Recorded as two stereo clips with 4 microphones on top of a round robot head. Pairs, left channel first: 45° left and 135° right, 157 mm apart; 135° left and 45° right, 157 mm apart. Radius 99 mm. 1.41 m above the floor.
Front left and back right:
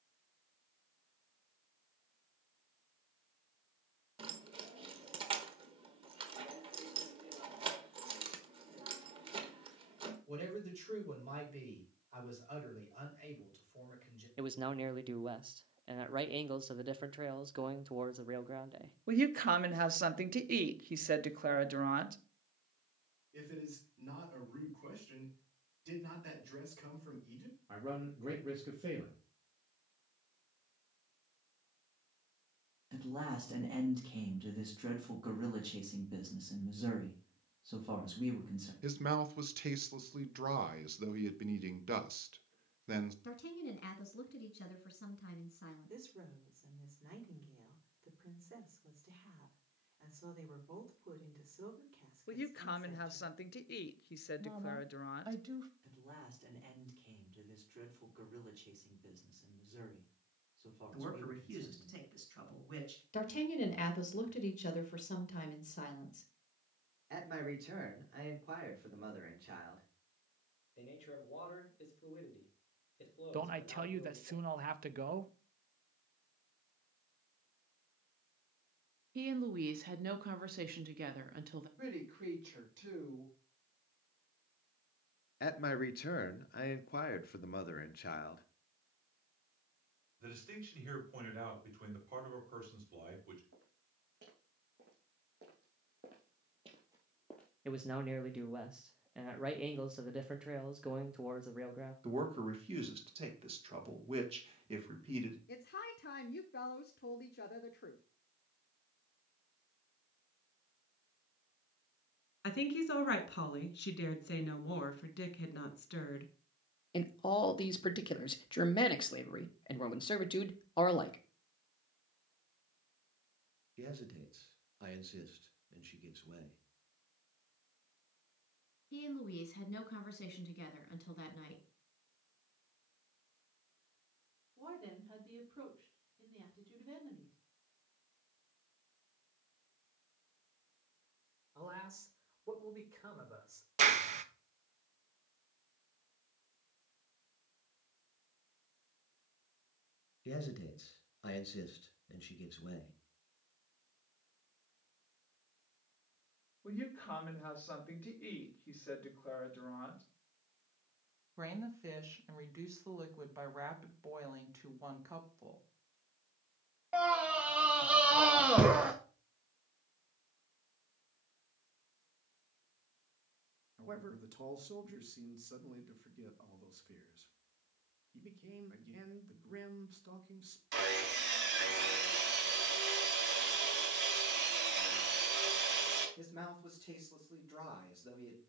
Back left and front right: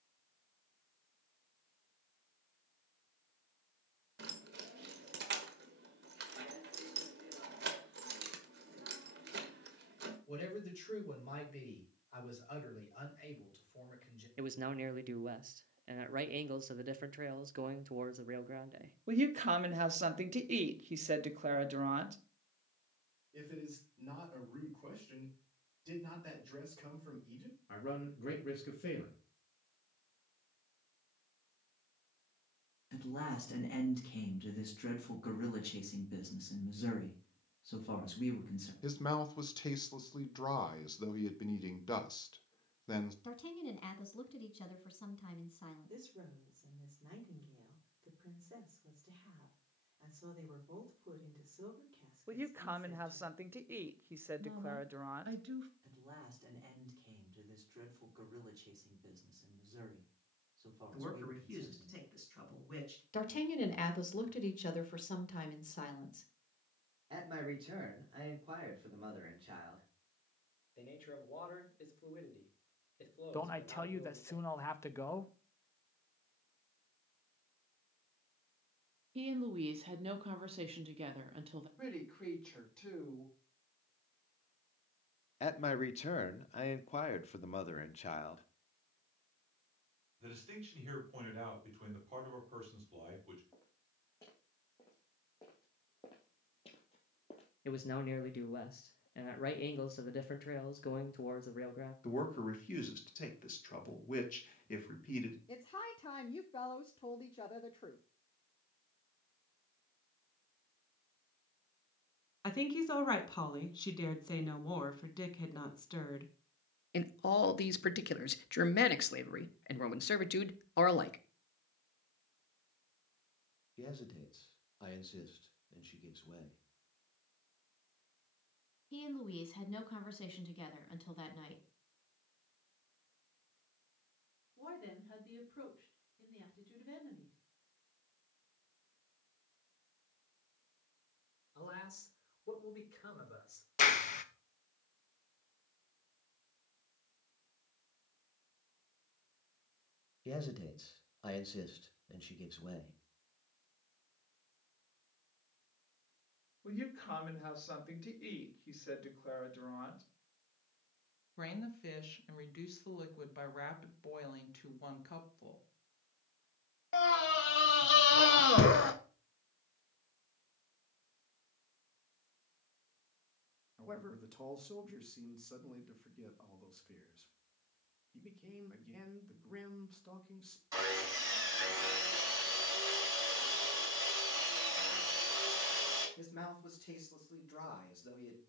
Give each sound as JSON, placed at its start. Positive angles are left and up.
{"t": 4.2, "sound": "keys jangling", "azimuth_deg": -75, "distance_m": 1.1}
{"t": 10.3, "sound": "a man speaking", "azimuth_deg": 175, "distance_m": 4.0}
{"t": 14.4, "sound": "a man speaking", "azimuth_deg": -75, "distance_m": 0.7}
{"t": 19.1, "sound": "a woman speaking", "azimuth_deg": -95, "distance_m": 0.9}
{"t": 23.3, "sound": "a man speaking", "azimuth_deg": -115, "distance_m": 5.0}
{"t": 27.7, "sound": "a man speaking", "azimuth_deg": 160, "distance_m": 1.7}
{"t": 32.9, "sound": "a man speaking", "azimuth_deg": 160, "distance_m": 2.0}
{"t": 38.8, "sound": "a man speaking", "azimuth_deg": -160, "distance_m": 1.1}
{"t": 43.2, "sound": "a woman speaking", "azimuth_deg": 75, "distance_m": 1.9}
{"t": 45.9, "sound": "a woman speaking", "azimuth_deg": -115, "distance_m": 4.5}
{"t": 52.3, "sound": "a woman speaking", "azimuth_deg": 30, "distance_m": 0.5}
{"t": 54.4, "sound": "a woman speaking", "azimuth_deg": -65, "distance_m": 1.2}
{"t": 55.8, "sound": "a man speaking", "azimuth_deg": -115, "distance_m": 5.0}
{"t": 60.9, "sound": "a man speaking", "azimuth_deg": -140, "distance_m": 5.5}
{"t": 63.1, "sound": "a woman speaking", "azimuth_deg": 90, "distance_m": 1.8}
{"t": 67.1, "sound": "a man speaking", "azimuth_deg": -110, "distance_m": 4.0}
{"t": 70.8, "sound": "a man speaking", "azimuth_deg": 95, "distance_m": 2.5}
{"t": 73.3, "sound": "a man speaking", "azimuth_deg": -155, "distance_m": 0.8}
{"t": 79.2, "sound": "a woman speaking", "azimuth_deg": -105, "distance_m": 0.8}
{"t": 81.8, "sound": "a woman speaking", "azimuth_deg": -140, "distance_m": 4.5}
{"t": 85.4, "sound": "a man speaking", "azimuth_deg": 80, "distance_m": 0.7}
{"t": 90.2, "sound": "a man speaking", "azimuth_deg": -100, "distance_m": 4.5}
{"t": 93.5, "sound": "footsteps", "azimuth_deg": -150, "distance_m": 5.0}
{"t": 97.7, "sound": "a man speaking", "azimuth_deg": 145, "distance_m": 0.9}
{"t": 102.0, "sound": "a man speaking", "azimuth_deg": 170, "distance_m": 2.0}
{"t": 105.5, "sound": "a woman speaking", "azimuth_deg": 70, "distance_m": 0.7}
{"t": 112.4, "sound": "a woman speaking", "azimuth_deg": 65, "distance_m": 1.5}
{"t": 116.9, "sound": "a man speaking", "azimuth_deg": 110, "distance_m": 0.8}
{"t": 123.8, "sound": "a man speaking", "azimuth_deg": -165, "distance_m": 1.5}
{"t": 128.9, "sound": "a woman speaking", "azimuth_deg": 75, "distance_m": 1.9}
{"t": 134.6, "sound": "a woman speaking", "azimuth_deg": 160, "distance_m": 3.5}
{"t": 141.6, "sound": "a man speaking", "azimuth_deg": 150, "distance_m": 4.5}
{"t": 143.8, "sound": "a clap", "azimuth_deg": 180, "distance_m": 0.6}
{"t": 150.2, "sound": "a man speaking", "azimuth_deg": 70, "distance_m": 1.1}
{"t": 156.6, "sound": "a woman speaking", "azimuth_deg": 125, "distance_m": 3.5}
{"t": 161.4, "sound": "a woman speaking", "azimuth_deg": 155, "distance_m": 1.8}
{"t": 166.9, "sound": "a scream", "azimuth_deg": 145, "distance_m": 0.8}
{"t": 173.8, "sound": "a man speaking", "azimuth_deg": -140, "distance_m": 2.0}
{"t": 180.7, "sound": "sawing", "azimuth_deg": -120, "distance_m": 5.0}
{"t": 186.2, "sound": "a man speaking", "azimuth_deg": 155, "distance_m": 3.0}